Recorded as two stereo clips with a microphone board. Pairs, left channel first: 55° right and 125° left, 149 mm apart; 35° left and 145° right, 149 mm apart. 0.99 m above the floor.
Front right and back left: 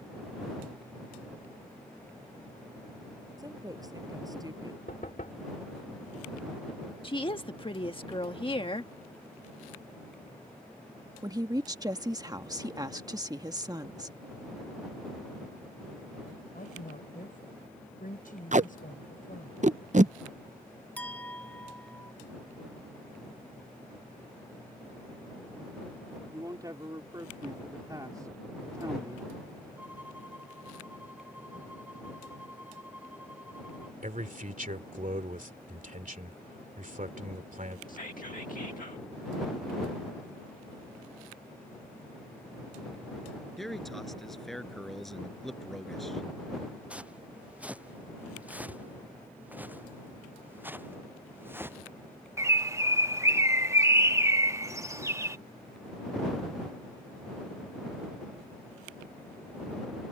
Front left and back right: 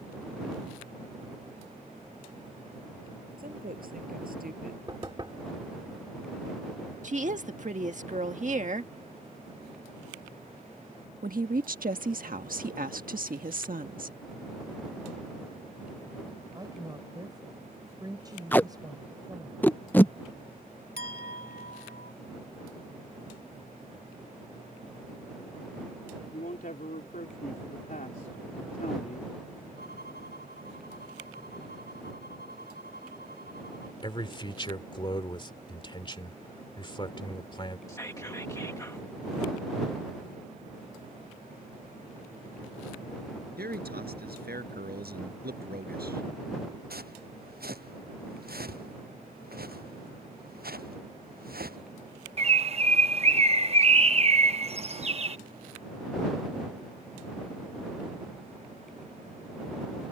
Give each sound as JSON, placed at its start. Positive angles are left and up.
{"t": 3.4, "sound": "a woman speaking", "azimuth_deg": -170}
{"t": 4.9, "sound": "knocking", "azimuth_deg": -85}
{"t": 7.0, "sound": "a woman speaking", "azimuth_deg": -110}
{"t": 11.2, "sound": "a woman speaking", "azimuth_deg": -170}
{"t": 16.6, "sound": "a woman speaking", "azimuth_deg": -80}
{"t": 18.5, "sound": "tape being pulled", "azimuth_deg": 110}
{"t": 21.0, "sound": "a clink", "azimuth_deg": 25}
{"t": 26.3, "sound": "a man speaking", "azimuth_deg": 60}
{"t": 29.8, "sound": "a violin", "azimuth_deg": -155}
{"t": 34.0, "sound": "a man speaking", "azimuth_deg": 90}
{"t": 37.9, "sound": "whispering", "azimuth_deg": -35}
{"t": 43.6, "sound": "a man speaking", "azimuth_deg": -145}
{"t": 46.9, "sound": "footsteps", "azimuth_deg": -155}
{"t": 52.4, "sound": "a bird", "azimuth_deg": -170}